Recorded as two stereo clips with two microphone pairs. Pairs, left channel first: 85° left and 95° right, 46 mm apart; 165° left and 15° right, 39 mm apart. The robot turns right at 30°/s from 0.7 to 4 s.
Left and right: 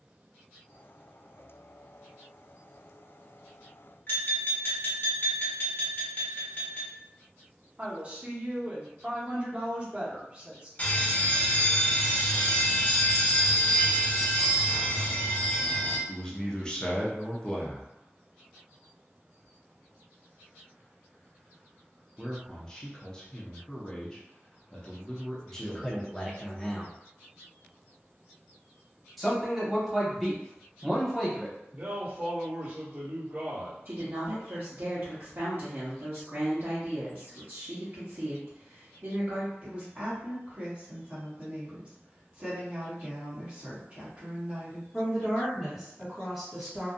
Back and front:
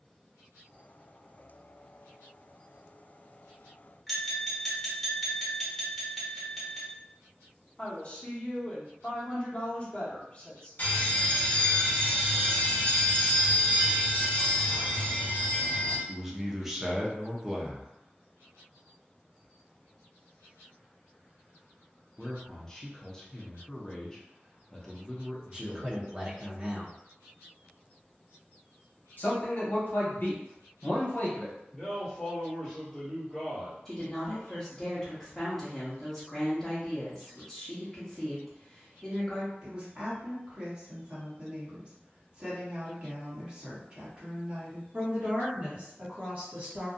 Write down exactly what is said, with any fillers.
I will see you in five hundred dollars better, said Steve. He was neither sad nor glad. Whereupon she calls him in her rage a deliberate She villain. couldn't let it go now. Something that looked like beef. One flake of it. Now followers of the new god. She did not at first dare to expound to him those grand ideas which she had conceived in regard. It was Abner, Chris, and some of the neighbors, setting out again on their search after a night. From the darkness across the stark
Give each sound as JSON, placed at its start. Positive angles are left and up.
{"t": 4.1, "sound": "tapping", "azimuth_deg": 75, "distance_m": 1.0}
{"t": 7.8, "sound": "a woman speaking", "azimuth_deg": -155, "distance_m": 0.8}
{"t": 10.8, "sound": "a bell", "azimuth_deg": 135, "distance_m": 1.0}
{"t": 16.1, "sound": "a man speaking", "azimuth_deg": 50, "distance_m": 0.6}
{"t": 22.2, "sound": "a man speaking", "azimuth_deg": 115, "distance_m": 0.6}
{"t": 25.5, "sound": "a man speaking", "azimuth_deg": 20, "distance_m": 0.6}
{"t": 29.2, "sound": "a man speaking", "azimuth_deg": 170, "distance_m": 0.9}
{"t": 31.7, "sound": "a man speaking", "azimuth_deg": -130, "distance_m": 1.3}
{"t": 33.9, "sound": "a woman speaking", "azimuth_deg": -120, "distance_m": 0.8}
{"t": 39.6, "sound": "a woman speaking", "azimuth_deg": -55, "distance_m": 1.2}
{"t": 44.9, "sound": "a woman speaking", "azimuth_deg": -10, "distance_m": 1.1}